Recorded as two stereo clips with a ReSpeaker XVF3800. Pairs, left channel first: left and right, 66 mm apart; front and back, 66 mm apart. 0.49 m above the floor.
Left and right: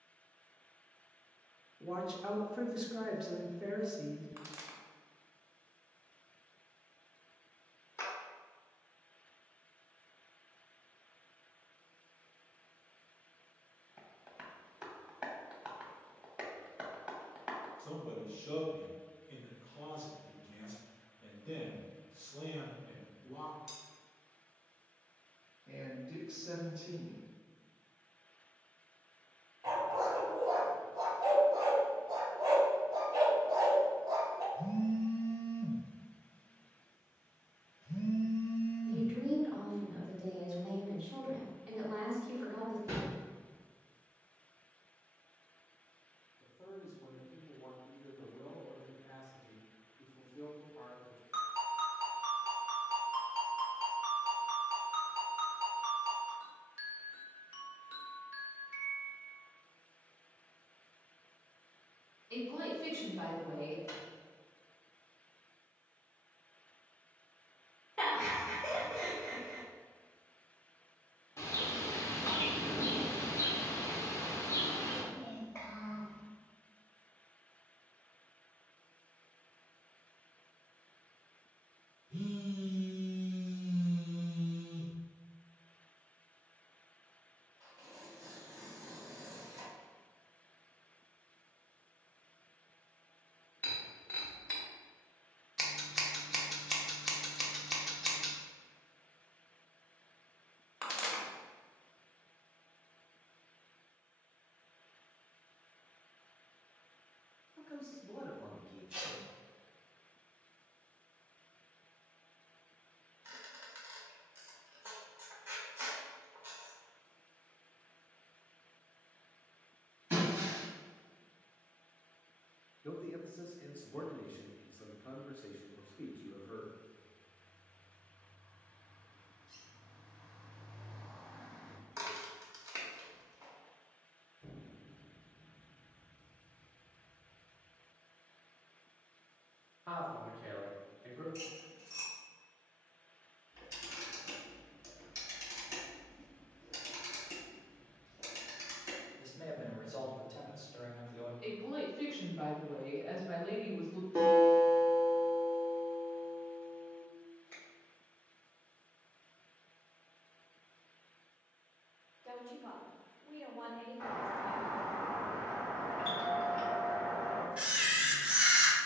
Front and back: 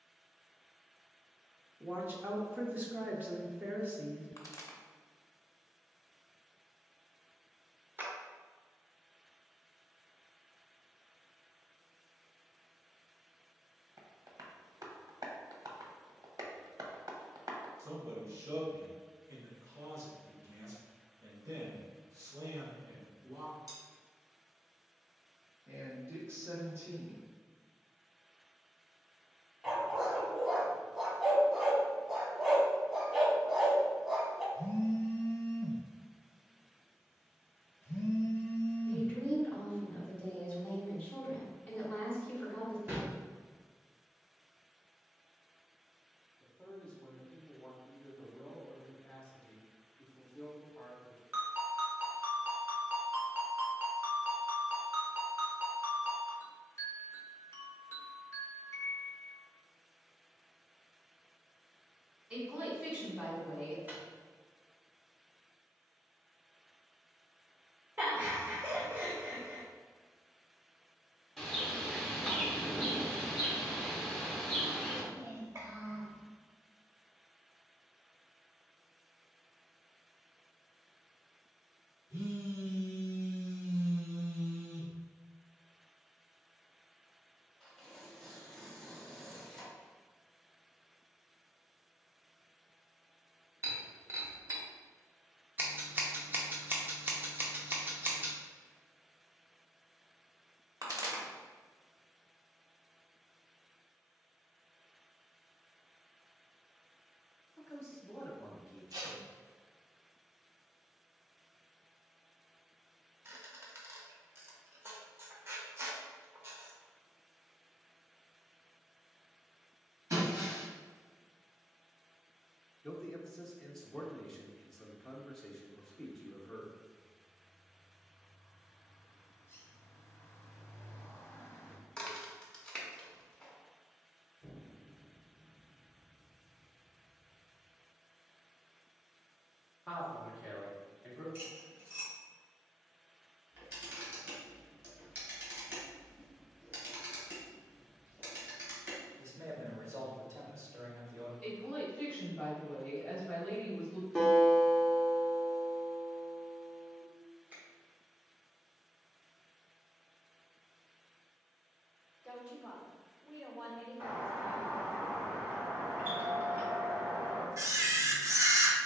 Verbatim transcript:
Watch out for the scribes and Pharisees. Somebody shoved me in the closet, he gasped, and then slammed and locked. And Dick seventeen. You dreamed often of the days when they had been children, and at last you forgot the thing. The third is when people want either the will or the capacity to fulfill the part of In polite fiction, by the way, it's... How comes this water plumbing keeps... Note the emphasis and subordination in some conversation or speech you have heard. Ha, Father Carol. And grow... This may have been a result of the tempest stirring up the oil. In polite fiction, by the way, as my lady was looking... Don't you bother. We don't want anything else to happen.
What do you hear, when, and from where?
1.8 s a woman speaking: 160° right, 0.7 m
4.4 s a pop: 40° right, 0.7 m
8.0 s a clap: 130° left, 0.8 m
14.0 s tapping: 160° right, 0.6 m
17.8 s a man speaking: 165° left, 1.5 m
23.7 s cutlery clinking: 170° right, 1.7 m
25.7 s a man speaking: 160° right, 1.0 m
29.6 s a dog barking: 100° right, 0.9 m
34.5 s a phone buzzing: 50° left, 0.7 m
38.9 s a woman speaking: 40° right, 1.4 m
42.9 s a whoosh: 125° right, 1.8 m
46.4 s a man speaking: 70° left, 1.0 m
51.3 s a ringtone: 120° right, 1.7 m
56.4 s a chime: 30° right, 0.8 m
62.3 s a woman speaking: 115° right, 1.9 m
63.9 s a microwave: 125° left, 1.0 m
68.0 s laughter: 160° left, 0.8 m
71.4 s a bird: 90° left, 1.1 m
75.1 s a child speaking: 150° left, 1.1 m
82.1 s a phone buzzing: 155° right, 1.3 m
87.6 s tearing paper: 85° right, 1.2 m
93.6 s breaking glass: 150° left, 0.8 m
95.6 s scissors: straight behind, 0.7 m
100.8 s a pop: 170° left, 1.0 m
107.6 s a man speaking: 30° left, 0.8 m
108.9 s tape being pulled: 165° right, 1.1 m
113.2 s a squeak: 135° right, 0.9 m
120.1 s breaking glass: 145° right, 1.5 m
122.8 s a man speaking: 75° left, 0.7 m
127.0 s a bird: 10° left, 0.8 m
131.9 s a crack: 75° right, 0.8 m
134.4 s an explosion: 30° left, 0.8 m
139.9 s a man speaking: 110° right, 1.3 m
141.3 s cutlery clinking: 125° right, 1.2 m
143.5 s a camera shutter: 125° right, 1.6 m
149.2 s a man speaking: 165° left, 1.3 m
151.4 s a woman speaking: 15° left, 1.2 m
154.2 s a guitar: 95° right, 1.2 m
157.5 s a finger snap: 140° left, 1.1 m
162.2 s a woman speaking: 115° right, 1.4 m
164.0 s a doorbell: 160° left, 1.5 m
167.6 s a camera shutter: 155° right, 0.6 m